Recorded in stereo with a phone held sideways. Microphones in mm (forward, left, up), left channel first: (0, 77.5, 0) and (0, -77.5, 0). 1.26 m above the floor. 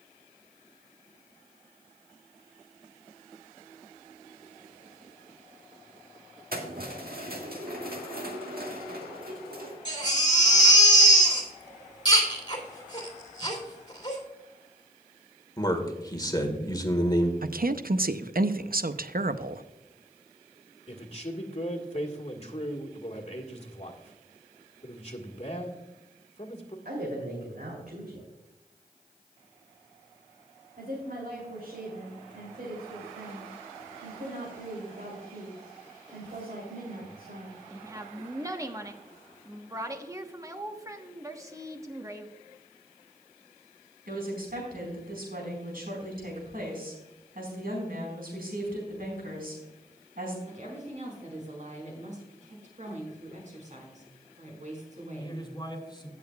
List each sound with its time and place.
6.5 s keys jangling: 75° right (ahead or behind), 1.9 m
9.8 s a baby crying: 30° left (ahead or behind), 3 m
15.6 s a man speaking: 25° left (ahead or behind), 1.6 m
17.4 s a woman speaking: 70° right (ahead or behind), 0.6 m
20.9 s a man speaking: 40° left (ahead or behind), 1.6 m
26.9 s a man speaking: 80° right, 3 m
30.8 s a woman speaking: 75° right (ahead or behind), 3 m
37.7 s a woman speaking: 20° right (ahead or behind), 1.2 m
44.1 s a woman speaking: 75° right (ahead or behind), 4.5 m
50.5 s a woman speaking: 50° right (ahead or behind), 5 m
55.2 s a man speaking: 30° left (ahead or behind), 2.5 m